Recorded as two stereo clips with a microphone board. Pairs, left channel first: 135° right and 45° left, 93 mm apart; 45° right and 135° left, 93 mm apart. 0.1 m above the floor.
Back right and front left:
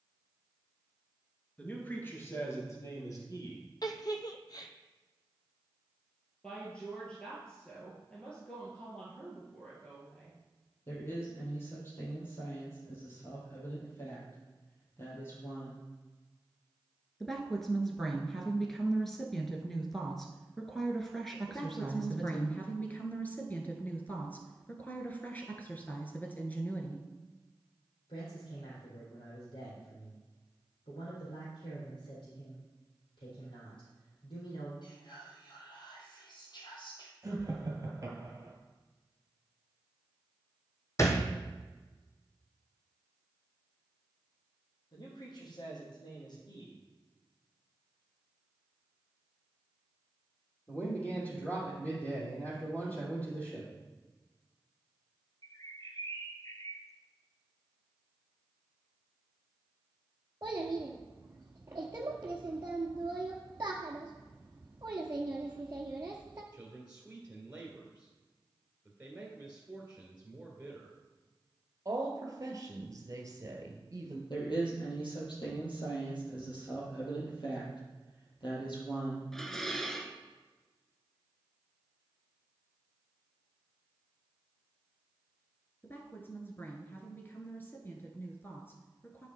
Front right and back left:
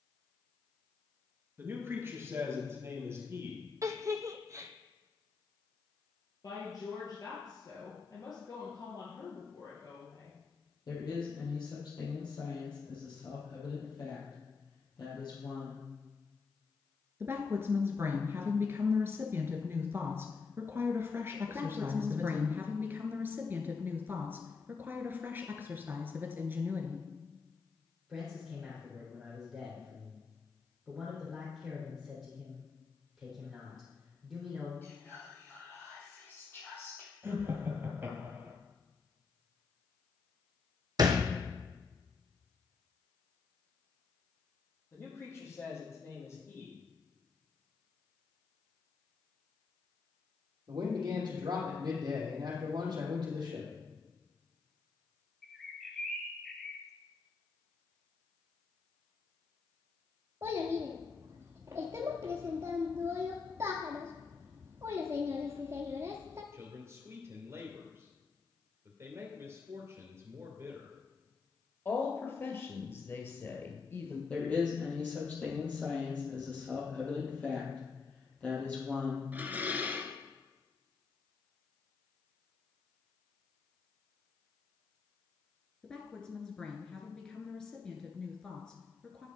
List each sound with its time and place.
1.6 s a man speaking: 165° left, 1.8 m; by 3.6 s 170° right, 3 m
3.8 s a giggle: 175° right, 0.7 m
6.4 s a woman speaking: 60° right, 2.0 m
10.9 s a woman speaking: 75° right, 3.5 m
17.2 s a woman speaking: 140° left, 1.2 m
21.5 s a woman speaking: 175° left, 1.2 m
28.1 s a man speaking: 140° right, 4 m
34.8 s whispering: 110° right, 3 m
37.2 s laughter: 85° left, 1.6 m
41.0 s a thud: 170° left, 1.0 m
44.9 s a man speaking: 100° right, 3.5 m
50.7 s a man speaking: 160° left, 3 m
55.4 s a bird: 125° right, 1.0 m
60.4 s a child speaking: 100° left, 1.1 m
66.5 s a man speaking: 110° left, 2.0 m
71.8 s a woman speaking: 10° left, 1.7 m
74.3 s a woman speaking: 115° right, 3.5 m
79.3 s dishes clattering: 145° left, 0.8 m
85.8 s a woman speaking: 115° right, 1.2 m